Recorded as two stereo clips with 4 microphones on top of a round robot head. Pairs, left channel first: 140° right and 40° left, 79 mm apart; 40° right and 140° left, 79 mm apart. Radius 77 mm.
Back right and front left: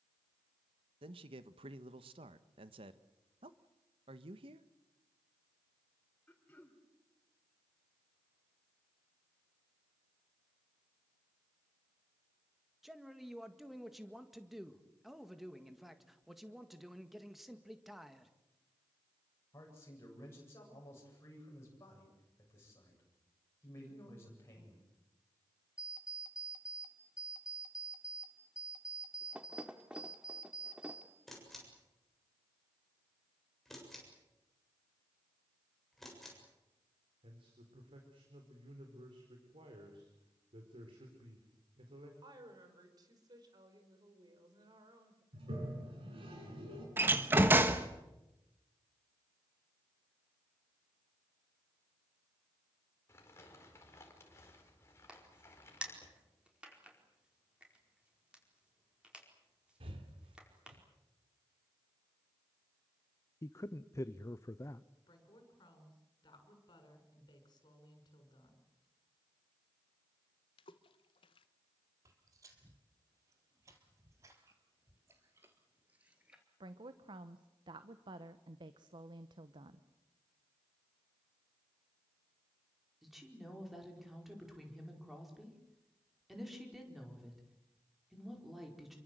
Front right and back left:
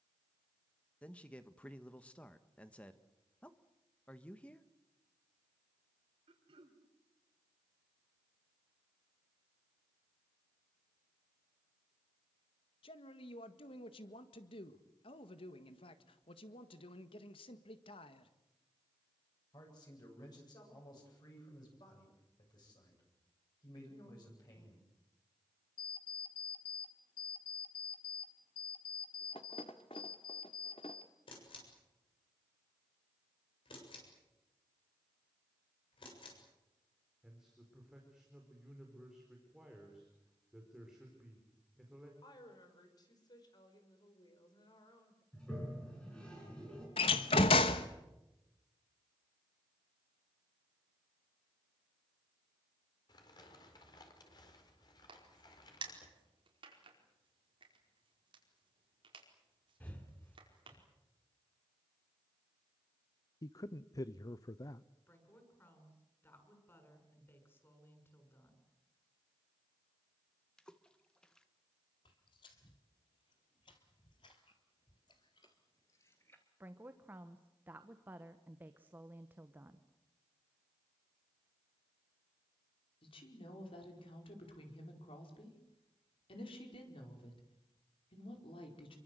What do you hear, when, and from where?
1.0 s a man speaking: 35° left, 1.2 m
6.3 s throat clearing: 150° left, 3.5 m
12.8 s a man speaking: 45° right, 1.8 m
19.5 s a man speaking: 80° right, 8 m
25.8 s an alarm clock: 35° right, 1.2 m
31.3 s a camera shutter: 50° right, 7.5 m
37.2 s a man speaking: 55° left, 4.5 m
42.2 s a woman speaking: straight ahead, 5 m
45.3 s a toilet flushing: 40° left, 8 m
47.0 s a door slam: 25° right, 1.1 m
53.1 s crumpling: 80° right, 4.5 m
55.1 s a crack: 120° left, 5 m
59.8 s breathing: 30° left, 3 m
63.4 s a man speaking: 85° right, 0.7 m
65.1 s a woman speaking: 105° right, 7 m
70.6 s a splash: 120° right, 1.3 m
72.0 s footsteps: 10° right, 3 m; by 76.4 s 30° right, 1.4 m
76.6 s a woman speaking: 70° left, 1.1 m
83.0 s a woman speaking: 45° right, 5 m